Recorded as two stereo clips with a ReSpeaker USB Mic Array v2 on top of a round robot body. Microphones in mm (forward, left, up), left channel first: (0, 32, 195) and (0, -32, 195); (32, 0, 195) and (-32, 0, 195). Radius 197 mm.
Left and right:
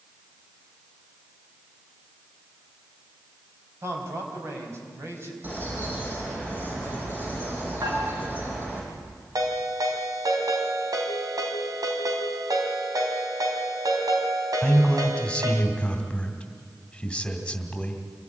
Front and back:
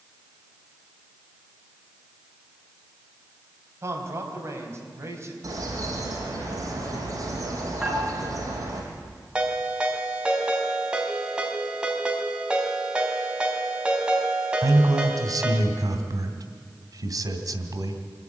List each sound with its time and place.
3.8 s a man speaking: 135° right, 4.5 m
5.4 s a bird: 145° right, 6 m
7.8 s dishes clattering: 100° right, 6 m
9.3 s a ringtone: 105° right, 3 m
14.6 s a man speaking: 165° left, 2.5 m